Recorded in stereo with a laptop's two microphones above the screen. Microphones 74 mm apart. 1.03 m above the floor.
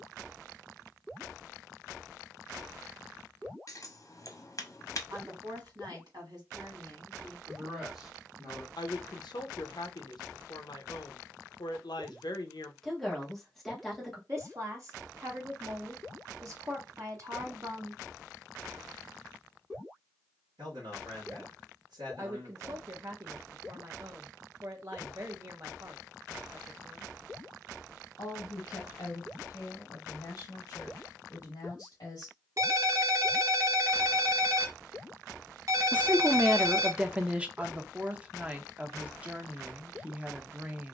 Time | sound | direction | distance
3.7 | scissors | 50° left (ahead or behind) | 0.8 m
5.1 | a woman speaking | 70° right (ahead or behind) | 1.8 m
7.5 | a man speaking | 5° right (ahead or behind) | 1.5 m
8.8 | a woman speaking | 70° left (ahead or behind) | 0.7 m
12.8 | a woman speaking | 5° left (ahead or behind) | 1.1 m
14.3 | a woman speaking | 45° right (ahead or behind) | 1.1 m
20.6 | a man speaking | 70° right (ahead or behind) | 1.4 m
22.2 | a woman speaking | 40° right (ahead or behind) | 0.6 m
28.2 | a woman speaking | 60° left (ahead or behind) | 1.6 m
32.6 | a ringtone | 50° right (ahead or behind) | 0.8 m
35.9 | a woman speaking | 15° right (ahead or behind) | 0.7 m
37.6 | a woman speaking | 20° right (ahead or behind) | 0.8 m